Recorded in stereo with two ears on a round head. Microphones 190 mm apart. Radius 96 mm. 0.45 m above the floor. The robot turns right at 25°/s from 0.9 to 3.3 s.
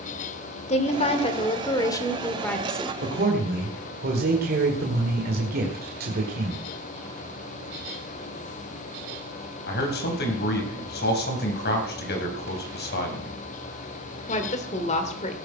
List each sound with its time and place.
0.7 s a woman speaking: 130° left, 1.7 m; by 2.9 s straight behind, 1.7 m
3.0 s a man speaking: 45° right (ahead or behind), 1.9 m
9.7 s a man speaking: 50° left (ahead or behind), 3.5 m
14.3 s a woman speaking: 35° left (ahead or behind), 1.7 m